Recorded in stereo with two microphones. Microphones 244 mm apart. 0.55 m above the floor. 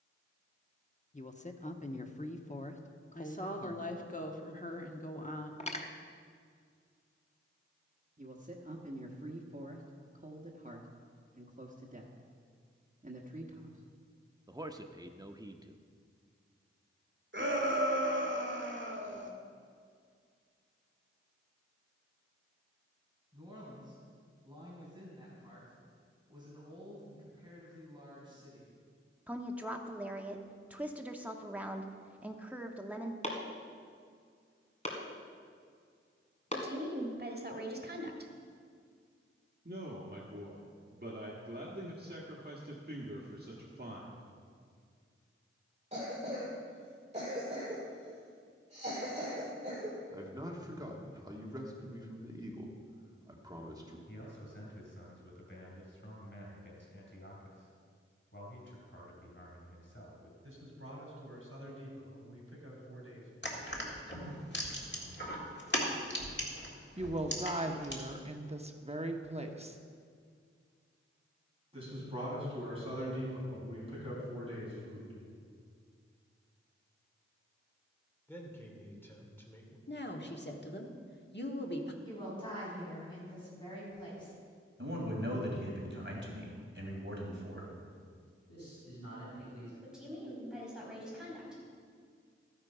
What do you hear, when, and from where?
1.1 s a man speaking: 30° left (ahead or behind), 0.7 m
3.1 s a woman speaking: 35° left (ahead or behind), 1.0 m
5.6 s cutlery clinking: 25° left (ahead or behind), 0.9 m
8.2 s a man speaking: 30° right (ahead or behind), 1.0 m
14.5 s a man speaking: 15° right (ahead or behind), 0.6 m
17.3 s a shout: 50° right (ahead or behind), 1.9 m
23.3 s a man speaking: 20° right (ahead or behind), 3.5 m
29.3 s a woman speaking: 5° right (ahead or behind), 0.8 m
33.2 s chopping: 30° left (ahead or behind), 1.6 m
36.5 s a woman speaking: 40° right (ahead or behind), 1.5 m
39.6 s a man speaking: 40° right (ahead or behind), 1.3 m
45.9 s a cough: 25° right (ahead or behind), 1.8 m
50.1 s a man speaking: 15° right (ahead or behind), 1.3 m
54.1 s a man speaking: 55° left (ahead or behind), 4 m
60.4 s a man speaking: 55° right (ahead or behind), 3.5 m
63.4 s crushing: 45° left (ahead or behind), 1.7 m
67.0 s a woman speaking: 25° right (ahead or behind), 0.8 m
71.7 s a man speaking: 25° right (ahead or behind), 5.5 m
78.3 s a man speaking: 10° left (ahead or behind), 1.8 m
79.9 s a woman speaking: 45° left (ahead or behind), 1.2 m
82.0 s a woman speaking: 20° left (ahead or behind), 5.5 m
84.8 s a man speaking: 50° right (ahead or behind), 3 m
88.5 s a man speaking: 75° left (ahead or behind), 5.5 m
89.8 s a woman speaking: 5° right (ahead or behind), 4.5 m